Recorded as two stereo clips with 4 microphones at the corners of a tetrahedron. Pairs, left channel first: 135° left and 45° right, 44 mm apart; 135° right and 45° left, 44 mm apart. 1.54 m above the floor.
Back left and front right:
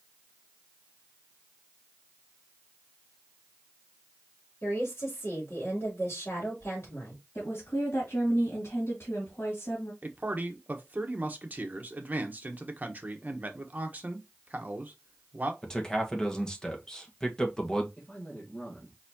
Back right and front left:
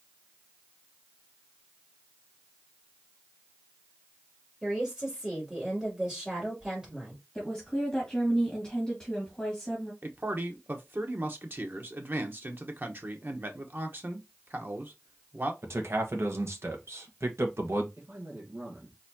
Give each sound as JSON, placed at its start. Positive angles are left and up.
{"t": 4.6, "sound": "a woman speaking", "azimuth_deg": 120, "distance_m": 3.5}
{"t": 7.3, "sound": "a woman speaking", "azimuth_deg": 150, "distance_m": 2.5}
{"t": 10.0, "sound": "a man speaking", "azimuth_deg": 5, "distance_m": 1.1}
{"t": 15.6, "sound": "a man speaking", "azimuth_deg": 60, "distance_m": 1.4}
{"t": 18.0, "sound": "a man speaking", "azimuth_deg": 75, "distance_m": 2.0}